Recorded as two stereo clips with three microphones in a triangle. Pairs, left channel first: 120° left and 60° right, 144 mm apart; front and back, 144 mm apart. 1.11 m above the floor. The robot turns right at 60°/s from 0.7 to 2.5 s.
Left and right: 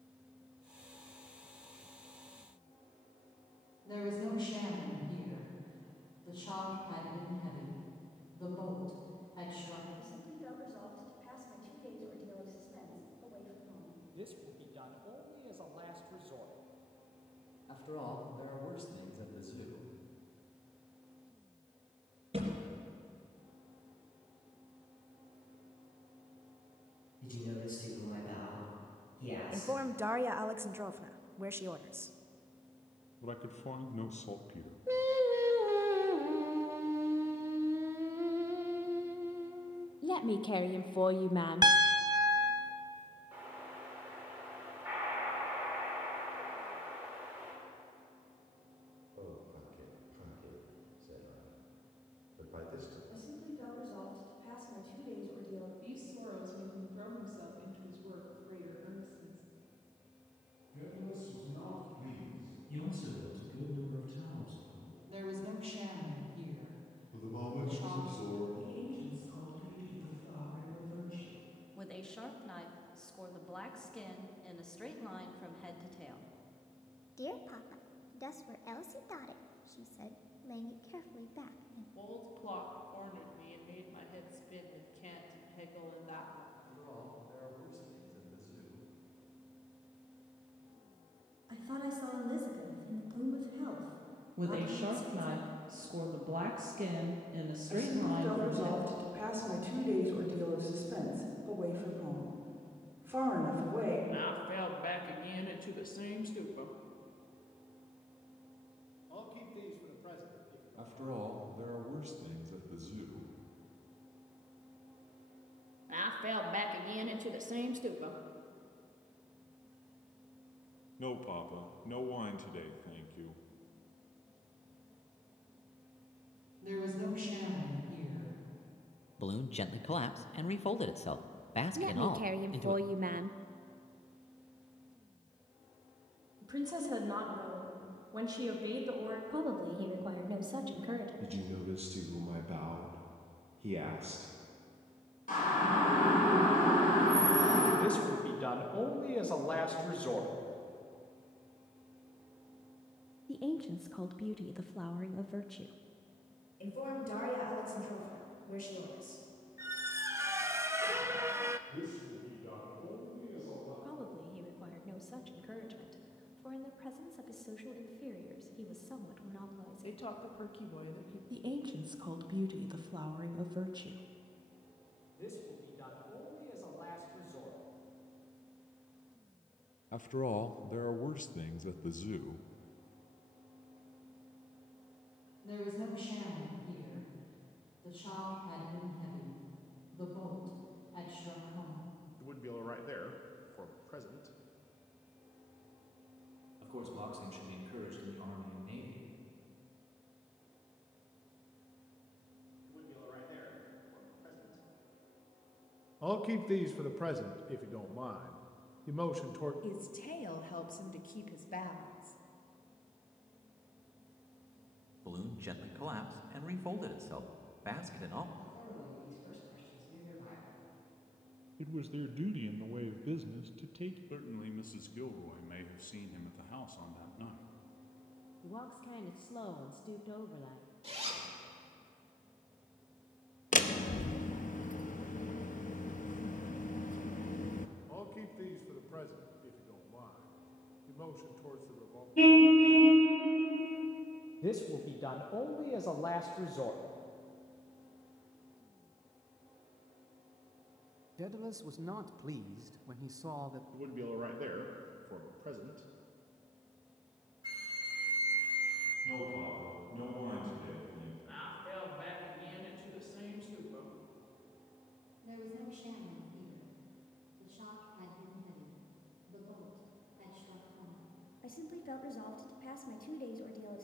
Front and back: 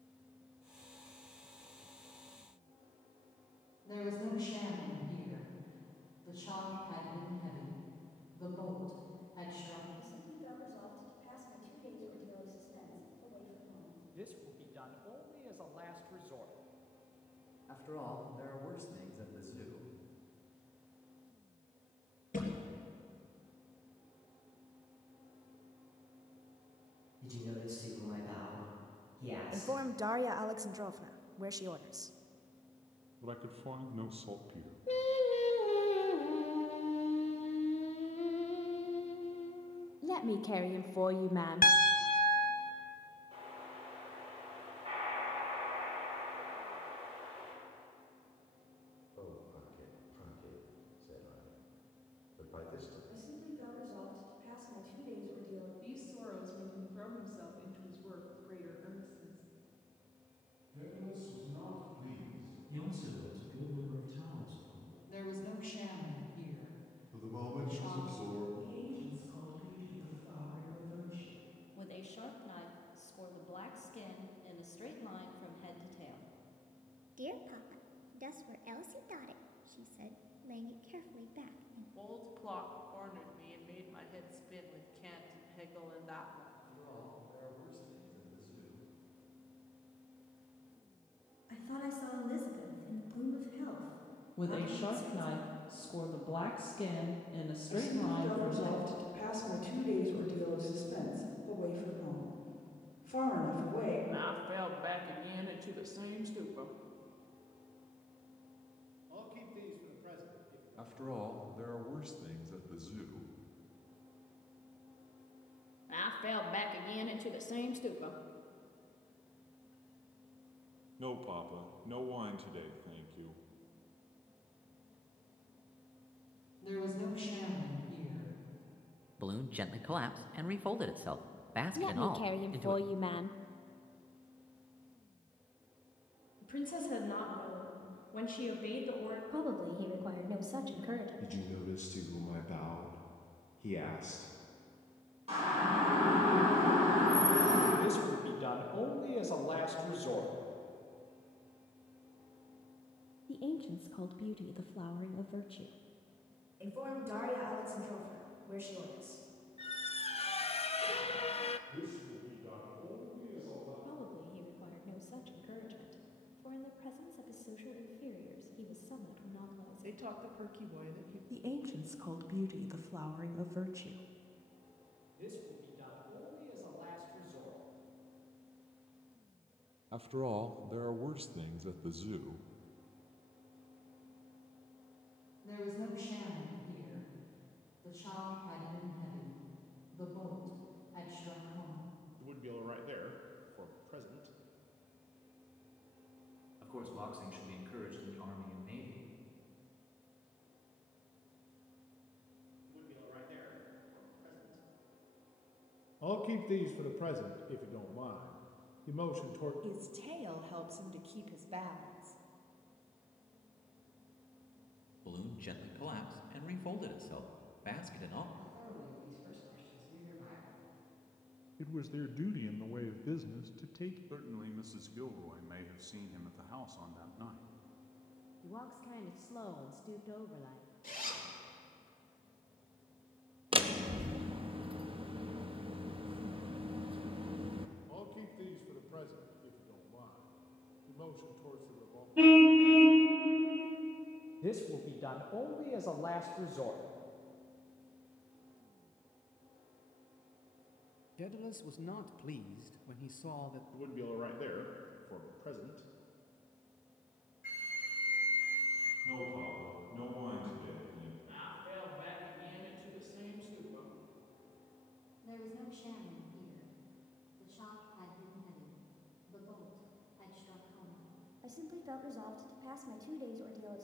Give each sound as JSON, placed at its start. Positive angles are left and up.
{"t": 3.9, "sound": "a woman speaking", "azimuth_deg": 60, "distance_m": 4.0}
{"t": 10.0, "sound": "a woman speaking", "azimuth_deg": 35, "distance_m": 5.0}
{"t": 14.2, "sound": "a man speaking", "azimuth_deg": -100, "distance_m": 1.2}
{"t": 17.7, "sound": "a man speaking", "azimuth_deg": 70, "distance_m": 2.0}
{"t": 22.3, "sound": "a thud", "azimuth_deg": -15, "distance_m": 3.5}
{"t": 27.2, "sound": "a man speaking", "azimuth_deg": 115, "distance_m": 5.0}
{"t": 29.5, "sound": "a woman speaking", "azimuth_deg": -125, "distance_m": 0.5}
{"t": 33.2, "sound": "a man speaking", "azimuth_deg": 145, "distance_m": 0.9}
{"t": 34.9, "sound": "singing", "azimuth_deg": 5, "distance_m": 1.0}
{"t": 40.0, "sound": "a woman speaking", "azimuth_deg": 65, "distance_m": 0.7}
{"t": 41.6, "sound": "a piano", "azimuth_deg": 5, "distance_m": 0.9}
{"t": 43.3, "sound": "an explosion", "azimuth_deg": -140, "distance_m": 4.0}
{"t": 49.1, "sound": "a man speaking", "azimuth_deg": -40, "distance_m": 4.0}
{"t": 53.1, "sound": "a woman speaking", "azimuth_deg": 170, "distance_m": 4.5}
{"t": 55.8, "sound": "a woman speaking", "azimuth_deg": -85, "distance_m": 2.0}
{"t": 60.7, "sound": "a man speaking", "azimuth_deg": 125, "distance_m": 6.0}
{"t": 62.7, "sound": "a man speaking", "azimuth_deg": 115, "distance_m": 7.0}
{"t": 65.1, "sound": "a woman speaking", "azimuth_deg": -15, "distance_m": 3.0}
{"t": 67.1, "sound": "a man speaking", "azimuth_deg": 115, "distance_m": 3.0}
{"t": 68.5, "sound": "a woman speaking", "azimuth_deg": 110, "distance_m": 6.5}
{"t": 71.8, "sound": "a woman speaking", "azimuth_deg": 35, "distance_m": 1.7}
{"t": 77.2, "sound": "a woman speaking", "azimuth_deg": -175, "distance_m": 0.7}
{"t": 82.0, "sound": "a woman speaking", "azimuth_deg": 85, "distance_m": 1.8}
{"t": 86.6, "sound": "a man speaking", "azimuth_deg": 50, "distance_m": 5.0}
{"t": 91.5, "sound": "a woman speaking", "azimuth_deg": 0, "distance_m": 3.0}
{"t": 94.4, "sound": "a woman speaking", "azimuth_deg": -50, "distance_m": 1.2}
{"t": 97.7, "sound": "a woman speaking", "azimuth_deg": 15, "distance_m": 3.5}
{"t": 104.1, "sound": "a woman speaking", "azimuth_deg": 115, "distance_m": 1.4}
{"t": 109.1, "sound": "a man speaking", "azimuth_deg": 170, "distance_m": 1.9}
{"t": 110.8, "sound": "a man speaking", "azimuth_deg": -95, "distance_m": 1.7}
{"t": 115.9, "sound": "a woman speaking", "azimuth_deg": -30, "distance_m": 1.2}
{"t": 121.0, "sound": "a man speaking", "azimuth_deg": 135, "distance_m": 0.9}
{"t": 126.6, "sound": "a woman speaking", "azimuth_deg": -50, "distance_m": 3.5}
{"t": 129.2, "sound": "a man speaking", "azimuth_deg": 105, "distance_m": 0.6}
{"t": 131.8, "sound": "a woman speaking", "azimuth_deg": -55, "distance_m": 0.5}
{"t": 136.4, "sound": "a woman speaking", "azimuth_deg": 0, "distance_m": 2.0}
{"t": 139.3, "sound": "a woman speaking", "azimuth_deg": -115, "distance_m": 1.5}
{"t": 141.2, "sound": "a man speaking", "azimuth_deg": -20, "distance_m": 1.1}
{"t": 145.3, "sound": "a siren", "azimuth_deg": 140, "distance_m": 7.0}
{"t": 147.8, "sound": "a man speaking", "azimuth_deg": 40, "distance_m": 2.0}
{"t": 153.3, "sound": "a woman speaking", "azimuth_deg": 35, "distance_m": 0.5}
{"t": 156.6, "sound": "a woman speaking", "azimuth_deg": 105, "distance_m": 4.0}
{"t": 159.6, "sound": "a squeak", "azimuth_deg": 5, "distance_m": 0.5}
{"t": 161.7, "sound": "a man speaking", "azimuth_deg": 135, "distance_m": 5.0}
{"t": 163.8, "sound": "a woman speaking", "azimuth_deg": 35, "distance_m": 1.8}
{"t": 169.8, "sound": "a woman speaking", "azimuth_deg": 165, "distance_m": 1.3}
{"t": 171.3, "sound": "a woman speaking", "azimuth_deg": -110, "distance_m": 1.1}
{"t": 175.2, "sound": "a man speaking", "azimuth_deg": -170, "distance_m": 3.0}
{"t": 179.9, "sound": "a man speaking", "azimuth_deg": 140, "distance_m": 0.6}
{"t": 185.4, "sound": "a woman speaking", "azimuth_deg": 65, "distance_m": 4.0}
{"t": 192.2, "sound": "a man speaking", "azimuth_deg": -175, "distance_m": 1.0}
{"t": 196.6, "sound": "a man speaking", "azimuth_deg": -100, "distance_m": 3.0}
{"t": 202.7, "sound": "a man speaking", "azimuth_deg": -175, "distance_m": 3.5}
{"t": 206.0, "sound": "a man speaking", "azimuth_deg": 30, "distance_m": 0.7}
{"t": 209.6, "sound": "a woman speaking", "azimuth_deg": 135, "distance_m": 1.1}
{"t": 215.1, "sound": "a man speaking", "azimuth_deg": 10, "distance_m": 1.1}
{"t": 218.3, "sound": "a man speaking", "azimuth_deg": 150, "distance_m": 5.5}
{"t": 221.6, "sound": "a man speaking", "azimuth_deg": -55, "distance_m": 0.6}
{"t": 224.1, "sound": "a man speaking", "azimuth_deg": 120, "distance_m": 0.9}
{"t": 228.4, "sound": "a woman speaking", "azimuth_deg": 65, "distance_m": 0.6}
{"t": 230.8, "sound": "a zipper", "azimuth_deg": -15, "distance_m": 1.9}
{"t": 233.5, "sound": "a door slam", "azimuth_deg": 135, "distance_m": 0.7}
{"t": 237.9, "sound": "a man speaking", "azimuth_deg": 50, "distance_m": 1.4}
{"t": 242.2, "sound": "a car horn", "azimuth_deg": 105, "distance_m": 4.0}
{"t": 244.4, "sound": "a man speaking", "azimuth_deg": 60, "distance_m": 0.8}
{"t": 251.2, "sound": "a man speaking", "azimuth_deg": 5, "distance_m": 0.5}
{"t": 253.7, "sound": "a man speaking", "azimuth_deg": -35, "distance_m": 0.9}
{"t": 257.4, "sound": "a flute", "azimuth_deg": -5, "distance_m": 2.5}
{"t": 259.0, "sound": "a man speaking", "azimuth_deg": 135, "distance_m": 7.0}
{"t": 261.2, "sound": "a woman speaking", "azimuth_deg": -155, "distance_m": 6.0}
{"t": 265.2, "sound": "a woman speaking", "azimuth_deg": -60, "distance_m": 2.5}
{"t": 271.4, "sound": "a woman speaking", "azimuth_deg": 115, "distance_m": 1.3}